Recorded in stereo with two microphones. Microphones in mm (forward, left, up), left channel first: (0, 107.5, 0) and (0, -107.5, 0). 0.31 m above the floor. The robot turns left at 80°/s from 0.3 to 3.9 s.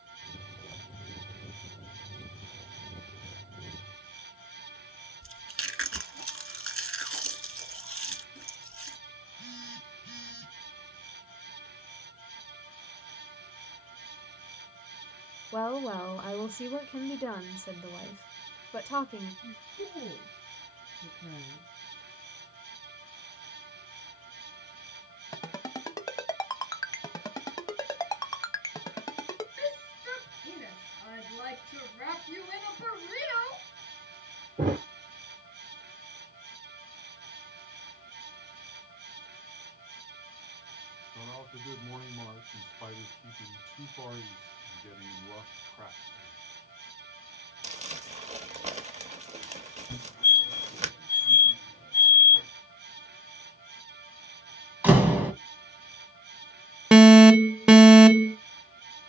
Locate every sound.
5.2 s chewing: 85° right, 1.0 m
9.4 s a phone buzzing: 50° left (ahead or behind), 1.7 m
15.5 s a woman speaking: 10° left (ahead or behind), 0.8 m
19.4 s a woman speaking: 60° left (ahead or behind), 2 m
25.3 s a ringtone: 15° left (ahead or behind), 0.6 m
29.6 s a shout: 55° left (ahead or behind), 3 m
34.6 s a thud: 35° right (ahead or behind), 0.8 m
41.1 s a man speaking: 5° right (ahead or behind), 2.5 m
47.6 s crumpling: 30° right (ahead or behind), 0.8 m
49.9 s a fire alarm: 20° left (ahead or behind), 3 m
54.8 s a door slam: 10° right (ahead or behind), 1.8 m
56.9 s an alarm: 5° right (ahead or behind), 0.5 m